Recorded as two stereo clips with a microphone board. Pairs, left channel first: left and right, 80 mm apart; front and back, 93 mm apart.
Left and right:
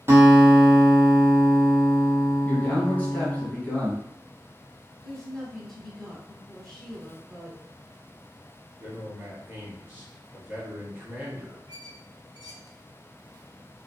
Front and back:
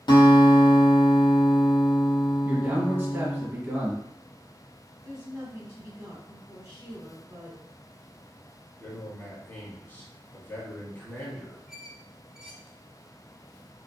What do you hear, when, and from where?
0.1 s a guitar: 35° right, 1.0 m
2.5 s a man speaking: 140° left, 1.1 m
5.0 s a woman speaking: 175° left, 1.3 m
8.8 s a man speaking: 45° right, 1.2 m
11.7 s a squeak: 90° right, 0.9 m